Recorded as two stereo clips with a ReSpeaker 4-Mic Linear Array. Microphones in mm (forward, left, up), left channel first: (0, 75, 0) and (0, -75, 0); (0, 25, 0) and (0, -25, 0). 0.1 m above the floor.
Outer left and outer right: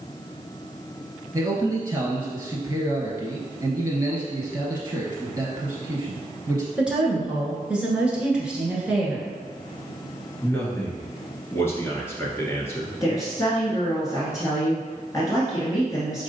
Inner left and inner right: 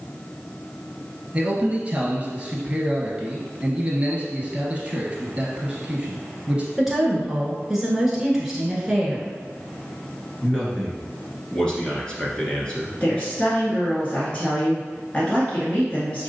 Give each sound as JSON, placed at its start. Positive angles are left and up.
{"t": 1.3, "sound": "a man speaking", "side_deg": -20, "distance_m": 1.2}
{"t": 6.8, "sound": "a woman speaking", "side_deg": -5, "distance_m": 1.3}
{"t": 10.4, "sound": "a man speaking", "side_deg": 15, "distance_m": 1.2}
{"t": 13.0, "sound": "a woman speaking", "side_deg": 25, "distance_m": 1.5}